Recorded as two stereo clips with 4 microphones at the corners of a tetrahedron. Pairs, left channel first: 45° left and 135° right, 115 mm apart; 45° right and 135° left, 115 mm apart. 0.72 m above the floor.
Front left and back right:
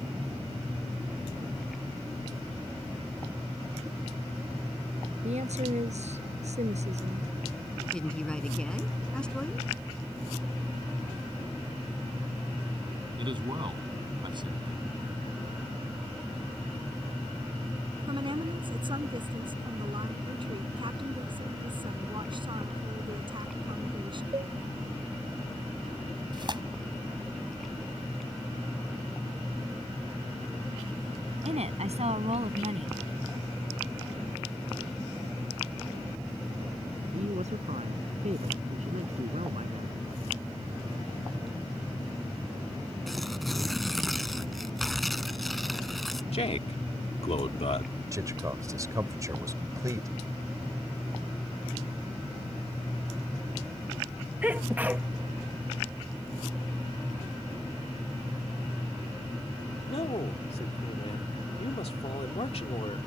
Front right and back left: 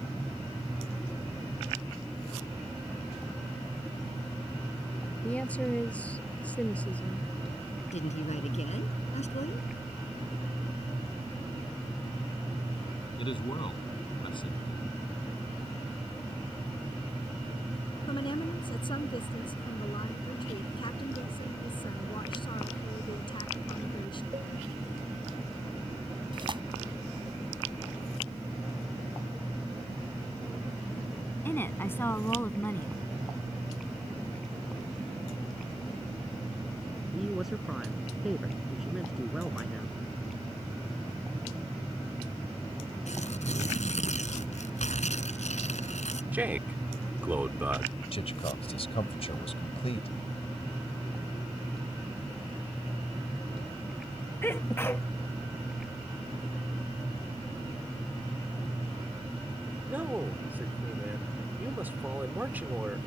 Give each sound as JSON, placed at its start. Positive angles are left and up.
{"t": 5.2, "sound": "a woman speaking", "azimuth_deg": -125}
{"t": 7.9, "sound": "a woman speaking", "azimuth_deg": -35}
{"t": 13.2, "sound": "a man speaking", "azimuth_deg": -90}
{"t": 18.1, "sound": "a woman speaking", "azimuth_deg": -90}
{"t": 24.3, "sound": "a cowbell", "azimuth_deg": -170}
{"t": 26.3, "sound": "tearing paper", "azimuth_deg": 180}
{"t": 31.4, "sound": "a woman speaking", "azimuth_deg": -115}
{"t": 37.1, "sound": "a woman speaking", "azimuth_deg": -140}
{"t": 43.1, "sound": "tearing paper", "azimuth_deg": -45}
{"t": 46.3, "sound": "a man speaking", "azimuth_deg": 60}
{"t": 48.1, "sound": "a man speaking", "azimuth_deg": -75}
{"t": 54.4, "sound": "a sneeze", "azimuth_deg": -80}
{"t": 59.9, "sound": "a man speaking", "azimuth_deg": 60}